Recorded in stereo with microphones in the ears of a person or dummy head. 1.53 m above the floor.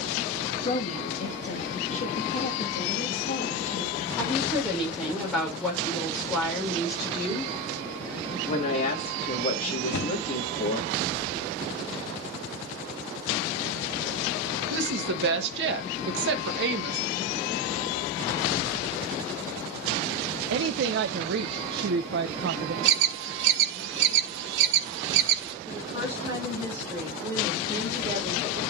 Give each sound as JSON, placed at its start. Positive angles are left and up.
{"t": 0.7, "sound": "a woman speaking", "side_deg": 45, "distance_m": 2.5}
{"t": 4.2, "sound": "a woman speaking", "side_deg": 0, "distance_m": 5.0}
{"t": 8.5, "sound": "a woman speaking", "side_deg": 40, "distance_m": 3.0}
{"t": 9.9, "sound": "a cupboard door", "side_deg": 85, "distance_m": 2.0}
{"t": 14.7, "sound": "a woman speaking", "side_deg": -70, "distance_m": 1.4}
{"t": 20.5, "sound": "a woman speaking", "side_deg": -65, "distance_m": 0.7}
{"t": 22.9, "sound": "an alarm", "side_deg": -70, "distance_m": 1.0}
{"t": 25.6, "sound": "a woman speaking", "side_deg": -20, "distance_m": 3.5}